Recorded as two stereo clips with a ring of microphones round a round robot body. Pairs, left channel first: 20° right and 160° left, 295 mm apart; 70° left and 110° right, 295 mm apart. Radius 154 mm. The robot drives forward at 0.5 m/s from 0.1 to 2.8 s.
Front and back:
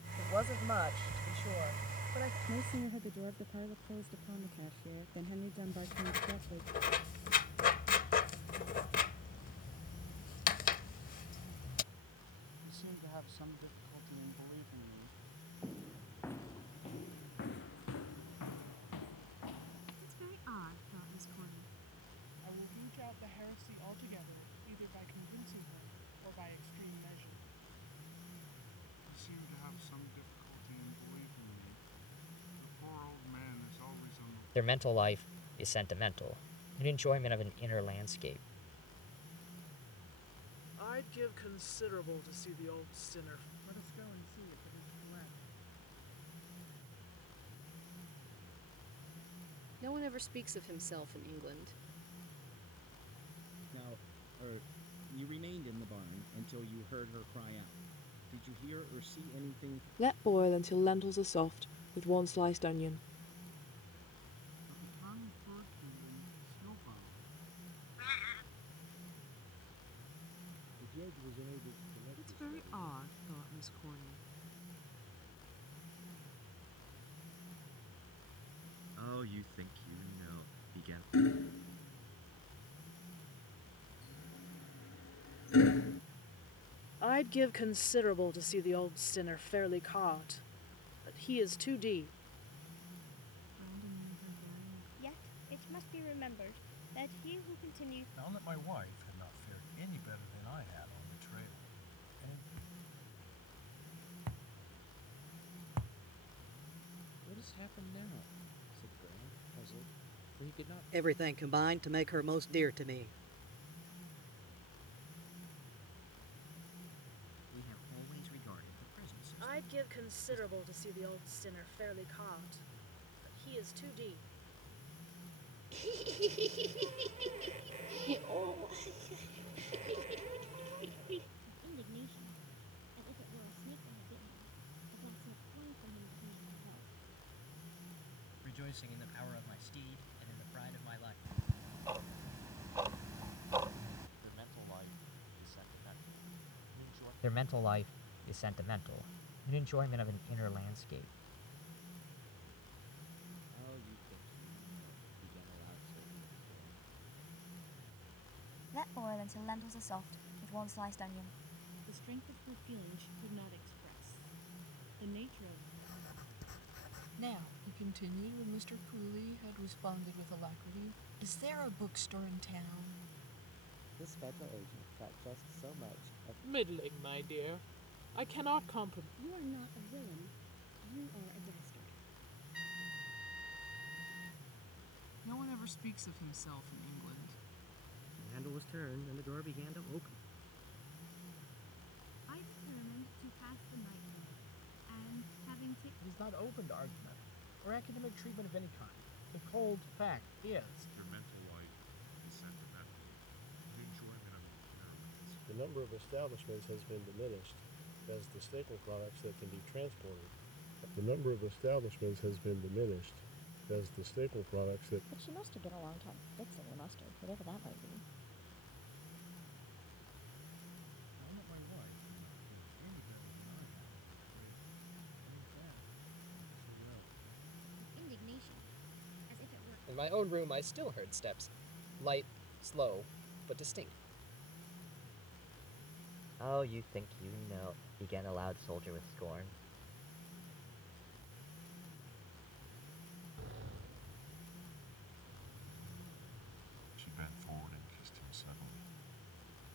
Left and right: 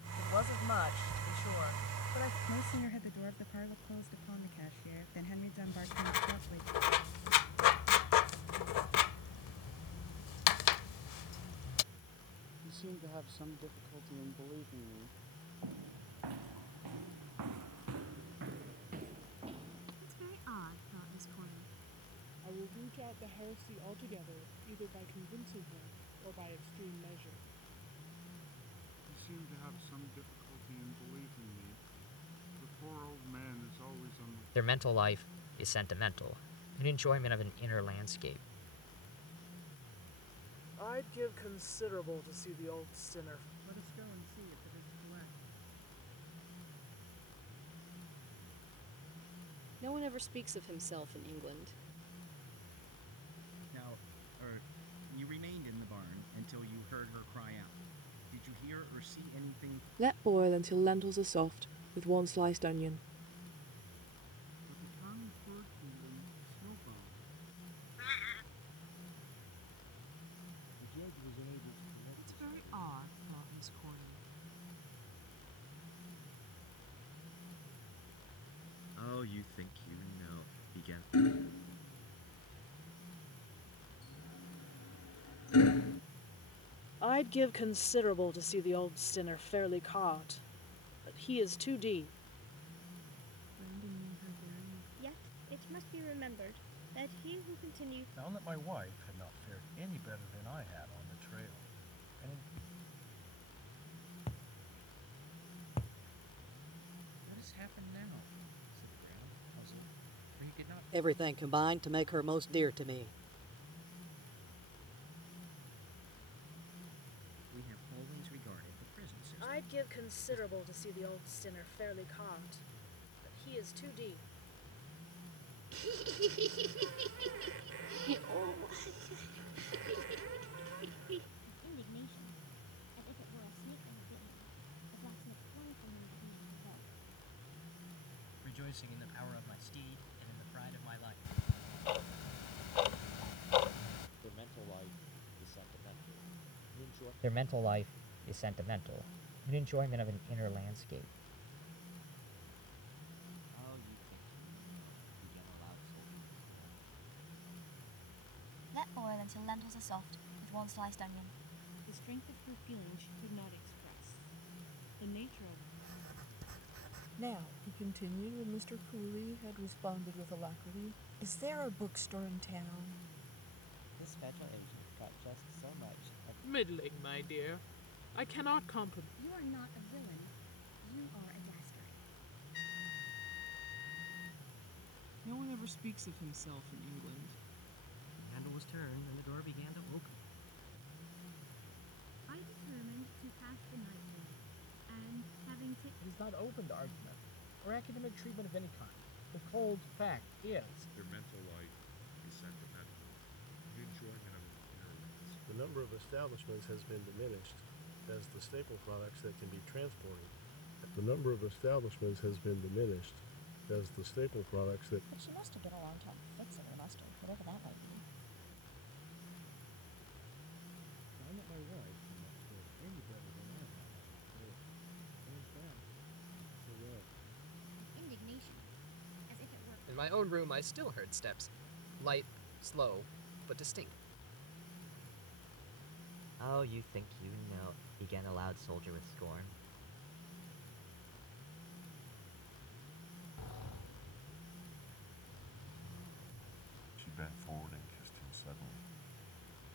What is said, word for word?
It wasn't much, to be sure. But I no sooner had the door of the parlor closed upon the cashier than Henry Dunbar came abruptly. You seem to have some difficulty in believing me. It's very odd, thought Miss Corner. I will root out the heresy altogether, either by convincing him or by extreme measure. You seem to have some difficulty in believing me. The poor old man is always on the... Their mental life is sentimental, an enjoyment of an inner landscape. I'd give considerable to see the old sinner. Let us go and see if it is correct. No one ever speaks of himself in England. Now, er, you remained in the barn until you heard her cry out. Did you hear or see anything? Let boil until lentils are soft, with one sliced onion. But the tongue referred to in snowplow. The judge was unable to let It's very odd, thought Miss Corner. Oh, you think you know, began. I'd give considerable to see the old sinner fairly caught, but he is too deep. Yet it must be remembered that he who continues... Found that my wife had not fared any better than I had on the trail. And what has happened now? Said Graham, puzzled, for he could not... Everything combined to make her most dear to me. I'd give considerable to see the old sinner fairly caught, but he is too deep. Indignation, as if it were a snake that had bitten him. The blacksmith flung from him the healing belt. Rejoicing in the power of my steed and in the pride of my life. Their mental life is sentimental. Their mental life is sentimental. An enjoyment of an inner landscape. How you think you began aloud for Let boil until lentils are soft, with one sliced onion. The strength of her feeling she could not express. The nature of it. Now, he continued when Mister Cooley had responded with alacrity, is there a bookstore in town? This special agent got just so much of... Middling, my dear. I cannot comprehend. You are not a villain. You are a dastard. No one ever speaks of himself in England. The handle was turned and the door began to open. I determined to pass the night there, and having taken... It is not open to argument or academic treatment of any kind. The cold fact is... Their mental life is sentimental. The enjoyment of inner landscape. The number of establishments has been diminished as the staple products that can be transported. The number of establishments has been diminished as the staple products that... But she must have been a long time fixing the mustard, whatever that might be. I'm not my wife. She's any better than I am. And in fact, so well. With indignation, as if it were... In my own room, I still heard steps. Light, slow, but distinct. Oh, you think you know, began a loud soldier with scorn. She bent forward and kissed him suddenly.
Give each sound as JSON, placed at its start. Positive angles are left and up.
{"t": 0.2, "sound": "a woman speaking", "azimuth_deg": 70}
{"t": 2.5, "sound": "a woman speaking", "azimuth_deg": 80}
{"t": 5.7, "sound": "writing", "azimuth_deg": 40}
{"t": 12.6, "sound": "a man speaking", "azimuth_deg": 175}
{"t": 15.6, "sound": "footsteps", "azimuth_deg": -115}
{"t": 20.0, "sound": "a woman speaking", "azimuth_deg": -155}
{"t": 22.4, "sound": "a woman speaking", "azimuth_deg": 175}
{"t": 29.1, "sound": "a man speaking", "azimuth_deg": -30}
{"t": 34.5, "sound": "a man speaking", "azimuth_deg": 40}
{"t": 40.8, "sound": "a woman speaking", "azimuth_deg": -10}
{"t": 43.6, "sound": "a man speaking", "azimuth_deg": -65}
{"t": 49.8, "sound": "a woman speaking", "azimuth_deg": -165}
{"t": 53.7, "sound": "a man speaking", "azimuth_deg": -130}
{"t": 60.0, "sound": "a woman speaking", "azimuth_deg": -70}
{"t": 64.7, "sound": "a man speaking", "azimuth_deg": -165}
{"t": 68.0, "sound": "a cat meowing", "azimuth_deg": 15}
{"t": 70.8, "sound": "a man speaking", "azimuth_deg": 95}
{"t": 72.2, "sound": "a woman speaking", "azimuth_deg": -110}
{"t": 79.0, "sound": "a man speaking", "azimuth_deg": 115}
{"t": 81.1, "sound": "hammering", "azimuth_deg": 25}
{"t": 87.0, "sound": "a woman speaking", "azimuth_deg": 15}
{"t": 93.6, "sound": "a woman speaking", "azimuth_deg": -170}
{"t": 95.0, "sound": "a woman speaking", "azimuth_deg": -60}
{"t": 98.2, "sound": "a man speaking", "azimuth_deg": -25}
{"t": 102.6, "sound": "a thud", "azimuth_deg": 140}
{"t": 107.2, "sound": "a man speaking", "azimuth_deg": -95}
{"t": 110.9, "sound": "a man speaking", "azimuth_deg": -175}
{"t": 117.5, "sound": "a man speaking", "azimuth_deg": -55}
{"t": 119.4, "sound": "a woman speaking", "azimuth_deg": 115}
{"t": 125.7, "sound": "laughter", "azimuth_deg": -140}
{"t": 131.5, "sound": "a woman speaking", "azimuth_deg": 105}
{"t": 138.4, "sound": "a man speaking", "azimuth_deg": 25}
{"t": 141.2, "sound": "ticking", "azimuth_deg": 75}
{"t": 144.2, "sound": "a man speaking", "azimuth_deg": 135}
{"t": 147.2, "sound": "a man speaking", "azimuth_deg": -50}
{"t": 153.5, "sound": "a man speaking", "azimuth_deg": -145}
{"t": 158.7, "sound": "a woman speaking", "azimuth_deg": -105}
{"t": 161.9, "sound": "a woman speaking", "azimuth_deg": 110}
{"t": 165.8, "sound": "writing", "azimuth_deg": -65}
{"t": 167.2, "sound": "a woman speaking", "azimuth_deg": 165}
{"t": 174.0, "sound": "a man speaking", "azimuth_deg": 80}
{"t": 176.4, "sound": "a woman speaking", "azimuth_deg": 95}
{"t": 179.2, "sound": "a woman speaking", "azimuth_deg": 90}
{"t": 182.5, "sound": "a trumpet", "azimuth_deg": 70}
{"t": 185.2, "sound": "a woman speaking", "azimuth_deg": -45}
{"t": 188.2, "sound": "a man speaking", "azimuth_deg": 75}
{"t": 192.3, "sound": "a woman speaking", "azimuth_deg": -60}
{"t": 196.0, "sound": "a man speaking", "azimuth_deg": 20}
{"t": 201.0, "sound": "a man speaking", "azimuth_deg": 120}
{"t": 205.5, "sound": "a man speaking", "azimuth_deg": -140}
{"t": 211.0, "sound": "a man speaking", "azimuth_deg": 105}
{"t": 215.1, "sound": "a woman speaking", "azimuth_deg": -110}
{"t": 221.2, "sound": "a man speaking", "azimuth_deg": 180}
{"t": 227.8, "sound": "a woman speaking", "azimuth_deg": -155}
{"t": 229.9, "sound": "a man speaking", "azimuth_deg": -135}
{"t": 236.4, "sound": "a man speaking", "azimuth_deg": -120}
{"t": 243.4, "sound": "a sliding door", "azimuth_deg": 105}
{"t": 247.0, "sound": "a man speaking", "azimuth_deg": 150}